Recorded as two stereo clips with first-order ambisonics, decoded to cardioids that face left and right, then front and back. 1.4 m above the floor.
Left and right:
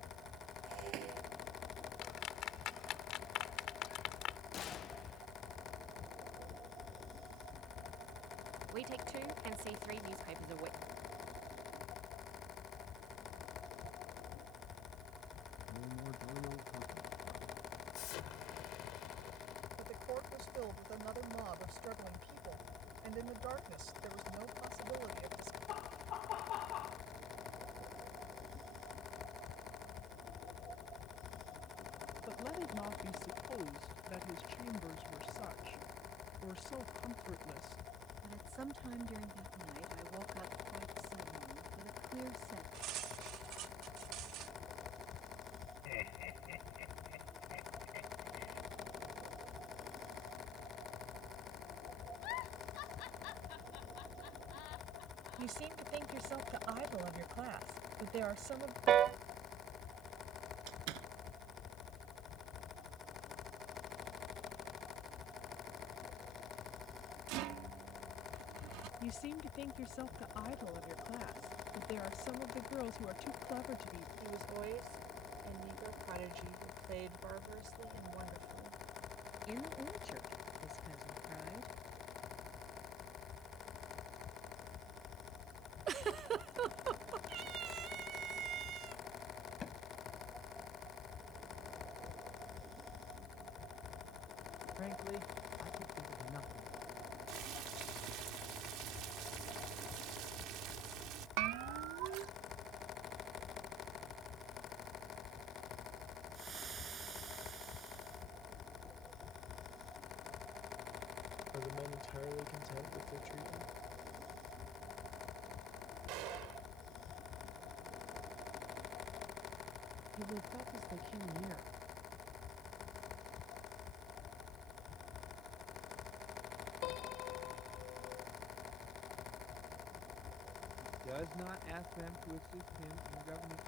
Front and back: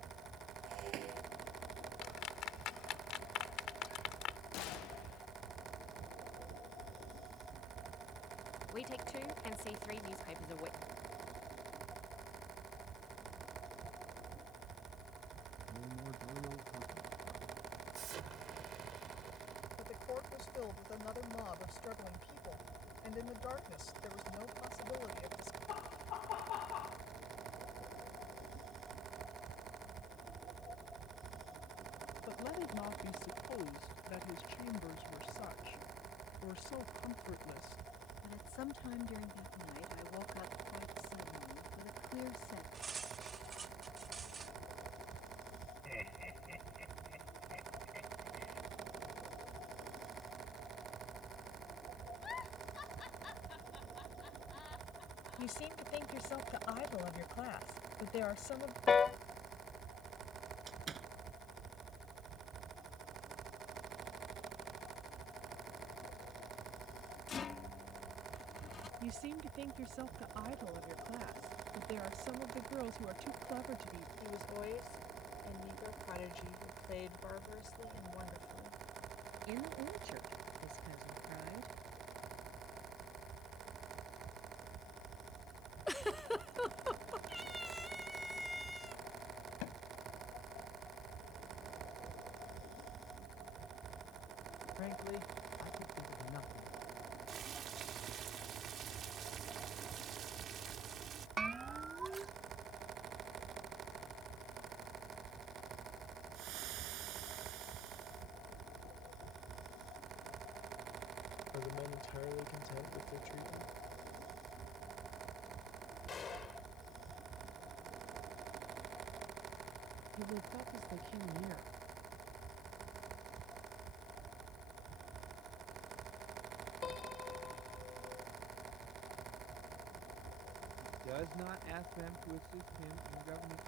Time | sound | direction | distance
0.7 | breaking glass | 135° right | ?
2.0 | a clap | 45° left | ?
4.5 | a gunshot | 30° left | ?
8.7 | a woman speaking | 70° right | ?
15.7 | a man speaking | 115° left | ?
17.9 | an explosion | 125° left | ?
19.8 | a woman speaking | 60° right | ?
25.7 | laughter | 45° left | ?
32.3 | a woman speaking | 20° left | ?
38.2 | a woman speaking | 20° right | ?
42.7 | cutlery clinking | 110° right | ?
45.9 | laughter | 90° left | ?
52.2 | a giggle | 70° left | ?
55.4 | a woman speaking | 40° right | ?
58.9 | a piano | 60° right | ?
60.7 | a door slam | 110° right | ?
67.3 | a rattle | 65° right | ?
69.0 | a woman speaking | 135° left | ?
74.2 | a woman speaking | 55° right | ?
79.5 | a woman speaking | 175° left | ?
85.9 | a giggle | 85° right | ?
87.3 | a cat meowing | 90° right | ?
89.6 | hammering | 20° left | ?
94.8 | a man speaking | 25° left | ?
97.3 | boiling | 125° right | ?
101.4 | a bell | 105° right | ?
106.3 | frying | 150° right | ?
111.5 | a man speaking | 25° left | ?
116.1 | a gunshot | 65° right | ?
120.2 | a woman speaking | 165° right | ?
126.8 | a piano | 65° left | ?
130.8 | a man speaking | 170° right | ?